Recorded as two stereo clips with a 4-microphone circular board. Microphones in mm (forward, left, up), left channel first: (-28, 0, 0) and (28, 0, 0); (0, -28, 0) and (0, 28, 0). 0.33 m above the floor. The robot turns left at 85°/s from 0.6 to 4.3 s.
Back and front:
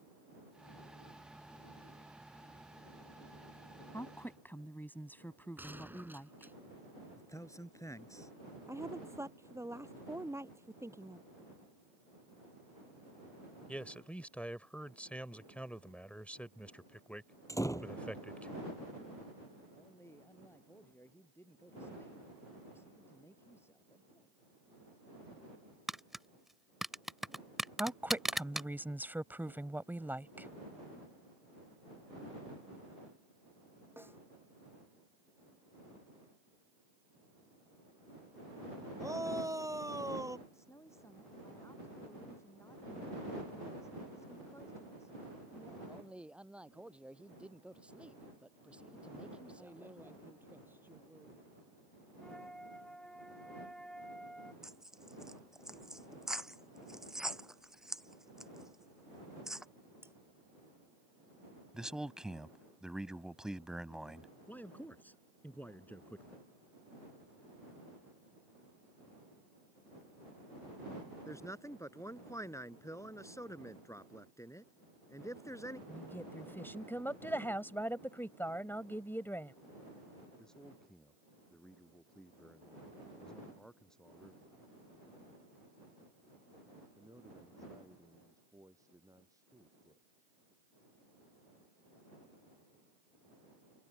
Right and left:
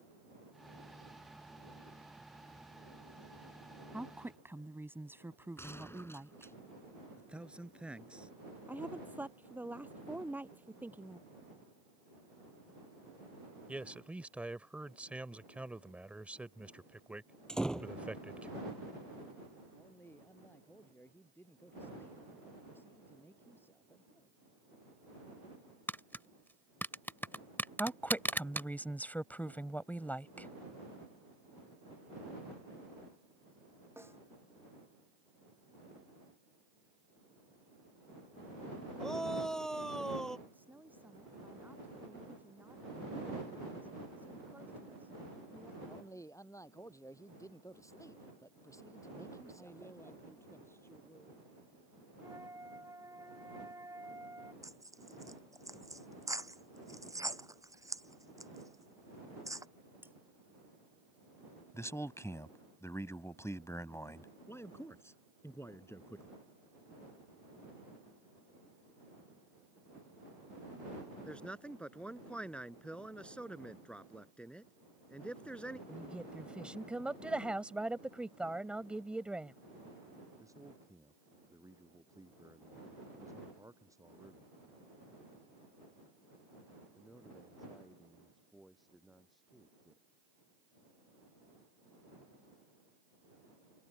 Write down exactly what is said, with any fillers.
How quick come the reasons for approving what we like. A thousand thanks. I haven't slept for the last four nights for thinking of. Yes, at least I have heard Sam's account of the matter, said Mister Pickwick, with affected care. Only, unlike Ogier, he didn't go to sleep. He proceeded to make himself at home. How quick come the reasons for approving what we like. Unlike Ogier, he didn't go to sleep, but proceeded to make himself. I know I can trust your word. This old camp, the reader will please bear in mind. Why, of course, inquired Joe quickly. There's nothing but one quinine pill and a soda mint drop left in it. And if there's any... When you get through fishing, come up to the house right up the creek there, and I'll give you a dram. This old camp, the reader will please bear in mind, was on the Arkansas River. The note of anxiety in his voice did not escape Dick.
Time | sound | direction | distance
3.9 | a woman speaking | 160° left | ?
5.6 | a gunshot | 50° right | ?
7.2 | a man speaking | 160° left | ?
8.7 | a woman speaking | 35° left | ?
13.7 | a man speaking | 135° left | ?
17.5 | a door slam | 165° right | ?
19.7 | a man speaking | 140° right | ?
25.9 | tapping | 85° right | ?
27.8 | a woman speaking | 40° right | ?
34.0 | a snare drum | 50° left | ?
39.0 | a shout | 10° right | ?
40.5 | a woman speaking | 145° left | ?
45.9 | a man speaking | 70° right | ?
49.6 | a woman speaking | 50° right | ?
52.2 | a flute | 100° left | ?
54.6 | tearing paper | 80° left | ?
60.0 | cutlery clinking | 40° left | ?
61.7 | a man speaking | 80° right | ?
64.5 | a man speaking | 125° right | ?
71.3 | a man speaking | 160° right | ?
75.9 | a woman speaking | 155° left | ?
80.4 | a man speaking | 100° left | ?
87.0 | a man speaking | straight ahead | ?